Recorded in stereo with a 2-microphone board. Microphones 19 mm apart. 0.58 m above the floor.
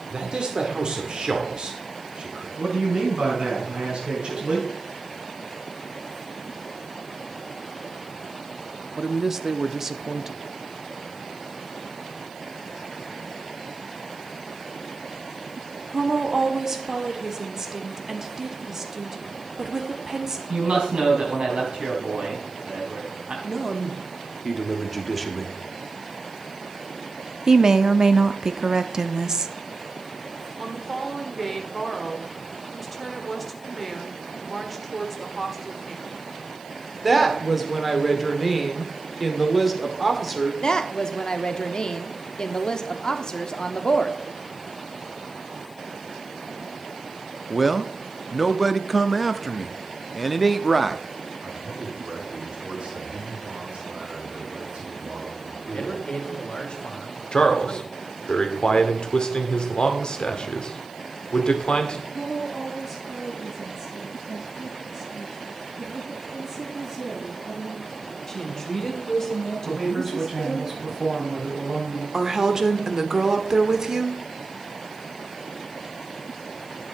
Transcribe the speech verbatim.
That is the House of Shaw's. What do you mean by that? I asked anxiously. But in this they were disappointed. Homo always followed his instinct and did his duty, but with a pencil. You must know that when I left here a boy, I... None, he delivered judicially. He may or may not be correct in this. On the following day, Varro, whose turn it was to command, marched towards the hostile camp. That was when I read your name in the list of officers. That was when I read your name in the list of officers on the board. Well, nobody come after me, and it ain't right. Edward gave him a large farm. Charles, very quiet and twisting his long mustaches, would decline to... She entreated Rosamond to favors which animals perform whether alone. Are Helgen and the girl up there with you?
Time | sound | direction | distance
0.1 | a man speaking | 50° right (ahead or behind) | 2.0 m
2.6 | a man speaking | 70° right (ahead or behind) | 5.5 m
9.0 | a man speaking | 15° right (ahead or behind) | 0.6 m
15.9 | a woman speaking | 20° right (ahead or behind) | 1.6 m
20.5 | a woman speaking | 75° right (ahead or behind) | 4.5 m
23.4 | a man speaking | 5° left (ahead or behind) | 1.3 m
27.5 | a woman speaking | 30° right (ahead or behind) | 0.6 m
30.6 | a woman speaking | 5° left (ahead or behind) | 1.8 m
37.0 | a woman speaking | 5° right (ahead or behind) | 1.9 m
40.6 | a woman speaking | 45° left (ahead or behind) | 1.1 m
47.5 | a man speaking | centre (ahead or behind) | 0.6 m
51.4 | a man speaking | 70° right (ahead or behind) | 6.5 m
55.7 | a man speaking | 60° left (ahead or behind) | 2.5 m
57.3 | a man speaking | 55° left (ahead or behind) | 1.7 m
62.1 | a woman speaking | 15° right (ahead or behind) | 7 m
68.3 | a woman speaking | 25° left (ahead or behind) | 2 m
69.7 | a man speaking | 20° right (ahead or behind) | 4 m
72.1 | a woman speaking | 25° right (ahead or behind) | 1.3 m